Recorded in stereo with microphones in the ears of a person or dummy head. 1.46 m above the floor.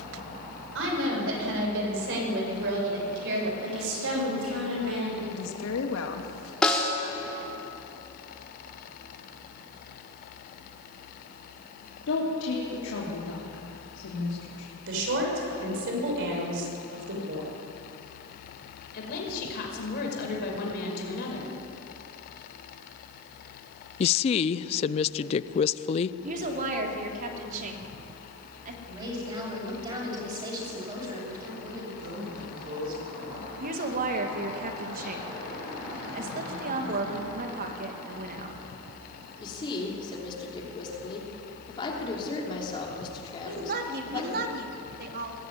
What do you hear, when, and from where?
0.8 s a woman speaking: 75° right (ahead or behind), 6 m; by 3.5 s 60° right (ahead or behind), 7 m
3.6 s a woman speaking: 75° right (ahead or behind), 8.5 m
5.3 s a woman speaking: 80° left, 1.8 m
6.6 s a snare drum: 5° left (ahead or behind), 3.5 m
12.1 s a woman speaking: 70° left (ahead or behind), 3 m
14.9 s a woman speaking: 70° right (ahead or behind), 6 m
18.9 s a woman speaking: 60° left (ahead or behind), 5.5 m
24.0 s a woman speaking: 35° left (ahead or behind), 0.5 m
26.2 s a woman speaking: 40° right (ahead or behind), 3 m
28.8 s a woman speaking: 20° right (ahead or behind), 7.5 m
32.0 s a woman speaking: 45° right (ahead or behind), 9.5 m
33.6 s a woman speaking: 45° right (ahead or behind), 2 m
39.4 s a woman speaking: 30° left (ahead or behind), 3 m
43.5 s a woman speaking: 50° right (ahead or behind), 2.5 m